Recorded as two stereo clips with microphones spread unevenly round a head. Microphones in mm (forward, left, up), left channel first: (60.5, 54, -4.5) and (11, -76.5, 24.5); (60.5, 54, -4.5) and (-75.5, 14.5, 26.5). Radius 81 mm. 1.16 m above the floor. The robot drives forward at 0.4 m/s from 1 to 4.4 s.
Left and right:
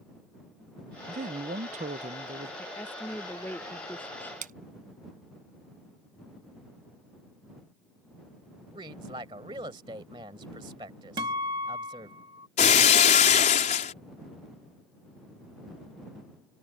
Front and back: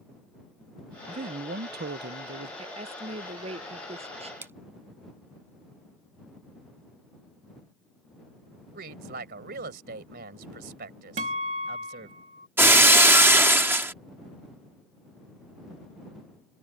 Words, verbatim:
Yeah, you wouldn't kill them. There was I estimated the weight of this reads like a real estate man's prospectus. Observe.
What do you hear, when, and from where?
1.1 s a man speaking: 135° right; by 2.5 s 160° right
2.6 s a woman speaking: 150° left
4.4 s a splash: 90° right
8.7 s a woman speaking: 175° right
11.2 s a guitar: 160° right
12.6 s breaking glass: 125° left